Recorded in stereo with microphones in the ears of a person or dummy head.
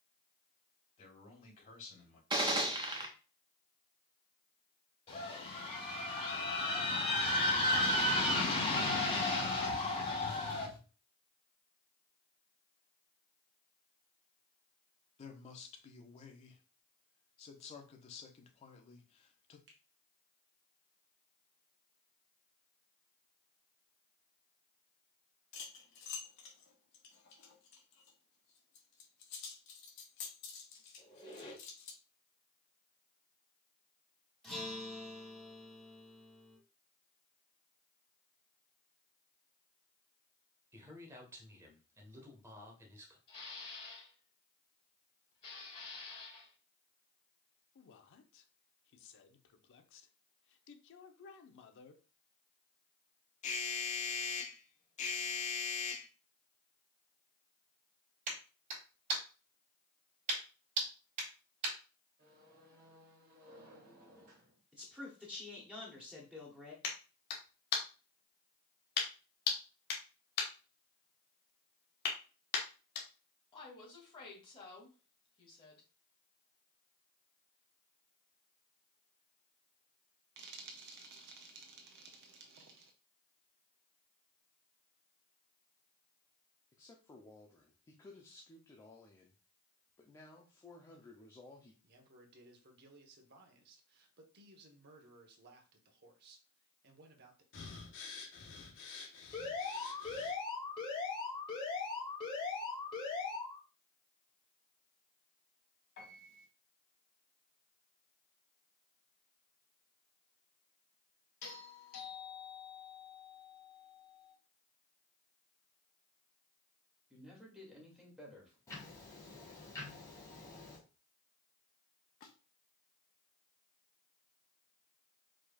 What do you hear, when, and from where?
1.0 s a man speaking: 35° left (ahead or behind), 3.5 m
2.3 s a gunshot: 20° right (ahead or behind), 0.8 m
5.1 s a scream: 35° left (ahead or behind), 4 m
9.7 s footsteps: 15° right (ahead or behind), 3 m; by 10.8 s 5° right (ahead or behind), 3 m
15.2 s a man speaking: 35° left (ahead or behind), 1.0 m
19.7 s a finger snap: 55° right (ahead or behind), 1.1 m
25.5 s cutlery clinking: 60° left (ahead or behind), 1.5 m
31.0 s a squeak: 25° left (ahead or behind), 2 m
34.4 s a guitar: centre (ahead or behind), 2.5 m
40.7 s a man speaking: 15° right (ahead or behind), 1.5 m
43.3 s dishes clattering: 30° left (ahead or behind), 3.5 m
47.8 s a man speaking: 65° left (ahead or behind), 0.9 m
53.4 s an alarm: 35° left (ahead or behind), 0.7 m
58.3 s a clap: 35° right (ahead or behind), 2.5 m
62.2 s a squeak: 40° right (ahead or behind), 1.3 m
64.7 s a man speaking: 10° right (ahead or behind), 1.1 m
66.8 s a clap: 55° left (ahead or behind), 1.4 m
73.5 s a woman speaking: 25° left (ahead or behind), 2.5 m
80.4 s frying: 55° right (ahead or behind), 0.8 m
86.7 s a man speaking: 20° left (ahead or behind), 0.7 m
91.8 s a man speaking: 50° right (ahead or behind), 1.3 m
97.5 s breathing: 70° left (ahead or behind), 1.4 m
99.3 s an alarm: 30° left (ahead or behind), 3.5 m
106.0 s a piano: 65° left (ahead or behind), 1.9 m
111.4 s a doorbell: 85° left, 2 m
117.1 s a man speaking: centre (ahead or behind), 2.5 m
118.7 s ticking: 15° left (ahead or behind), 2.0 m
122.2 s a splash: 45° left (ahead or behind), 0.9 m